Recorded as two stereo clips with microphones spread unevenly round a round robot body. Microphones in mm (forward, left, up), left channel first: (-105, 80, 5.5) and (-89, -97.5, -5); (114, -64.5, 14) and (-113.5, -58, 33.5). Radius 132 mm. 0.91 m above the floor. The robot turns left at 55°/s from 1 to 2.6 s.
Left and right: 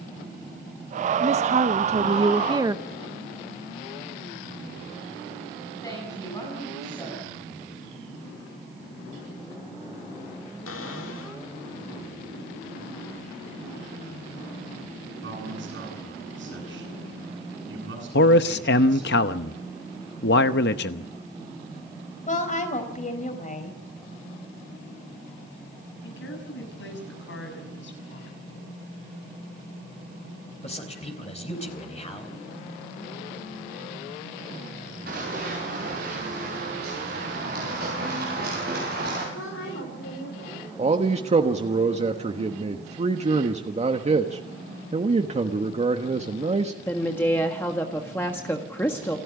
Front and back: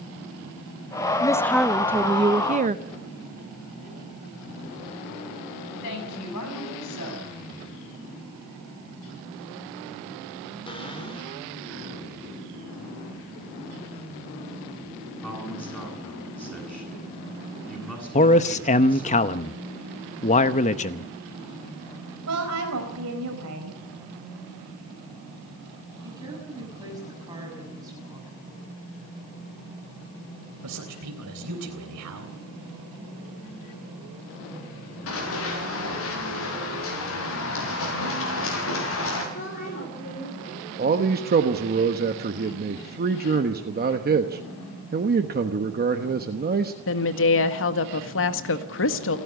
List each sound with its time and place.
1.2 s a woman speaking: 60° right, 0.9 m; by 2.8 s 135° right, 0.9 m
5.8 s a woman speaking: 15° left, 7.5 m
10.7 s a cupboard door: 70° left, 2.5 m
15.2 s a man speaking: 85° right, 9 m
18.1 s a man speaking: 55° left, 0.8 m
22.3 s a woman speaking: 140° left, 4.5 m
26.0 s a woman speaking: 100° left, 7 m
30.6 s a man speaking: 150° left, 3.5 m
35.1 s running footsteps: 25° right, 7 m; by 39.2 s 30° right, 9.5 m
39.3 s a woman speaking: 55° left, 4 m
40.8 s a man speaking: 135° right, 1.4 m
46.9 s a woman speaking: 15° left, 1.6 m